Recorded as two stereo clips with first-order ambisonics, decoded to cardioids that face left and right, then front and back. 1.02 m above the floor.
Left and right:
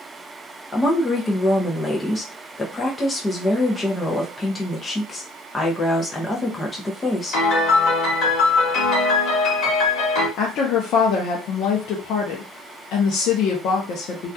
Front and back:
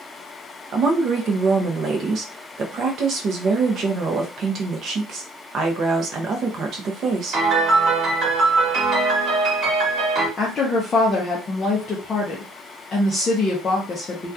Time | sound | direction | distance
0.7 | a woman speaking | 155° left | 0.6 m
7.3 | a piano | 130° left | 1.3 m
10.4 | a woman speaking | 65° left | 0.6 m